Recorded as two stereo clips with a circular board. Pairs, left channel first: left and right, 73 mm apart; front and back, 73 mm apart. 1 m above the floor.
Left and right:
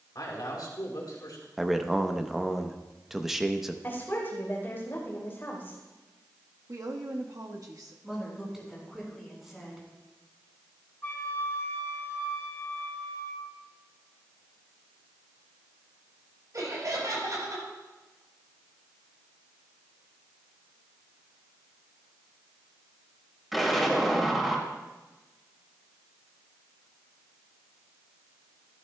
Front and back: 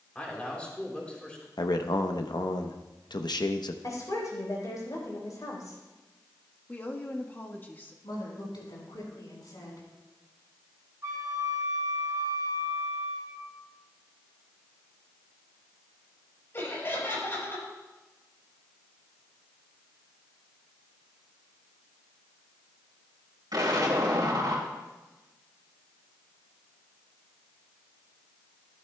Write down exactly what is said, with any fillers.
I read on and on till the shades of I swear to you that there's nothing in this house. We owe you an apology, sir. Mother looked at them quickly and said,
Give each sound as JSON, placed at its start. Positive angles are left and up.
{"t": 0.1, "sound": "a man speaking", "azimuth_deg": 75, "distance_m": 3.0}
{"t": 1.6, "sound": "a man speaking", "azimuth_deg": -5, "distance_m": 0.8}
{"t": 3.8, "sound": "a woman speaking", "azimuth_deg": 35, "distance_m": 3.5}
{"t": 6.7, "sound": "a woman speaking", "azimuth_deg": -60, "distance_m": 1.3}
{"t": 8.0, "sound": "a woman speaking", "azimuth_deg": -5, "distance_m": 4.0}
{"t": 11.0, "sound": "a flute", "azimuth_deg": 145, "distance_m": 1.9}
{"t": 16.5, "sound": "laughter", "azimuth_deg": -55, "distance_m": 5.0}
{"t": 23.5, "sound": "an explosion", "azimuth_deg": -175, "distance_m": 2.0}